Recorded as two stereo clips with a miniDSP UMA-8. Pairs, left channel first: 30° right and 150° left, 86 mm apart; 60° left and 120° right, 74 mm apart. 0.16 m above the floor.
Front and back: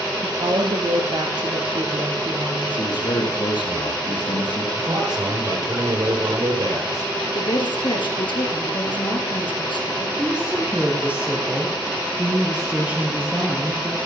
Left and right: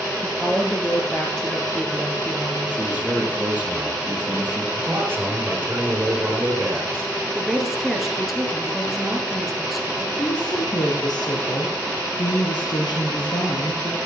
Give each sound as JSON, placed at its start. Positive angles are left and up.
{"t": 0.2, "sound": "a woman speaking", "azimuth_deg": 145, "distance_m": 3.0}
{"t": 2.7, "sound": "a man speaking", "azimuth_deg": -45, "distance_m": 4.0}
{"t": 4.7, "sound": "a man speaking", "azimuth_deg": 180, "distance_m": 4.0}
{"t": 7.3, "sound": "a woman speaking", "azimuth_deg": -35, "distance_m": 3.0}
{"t": 10.2, "sound": "a woman speaking", "azimuth_deg": 75, "distance_m": 3.0}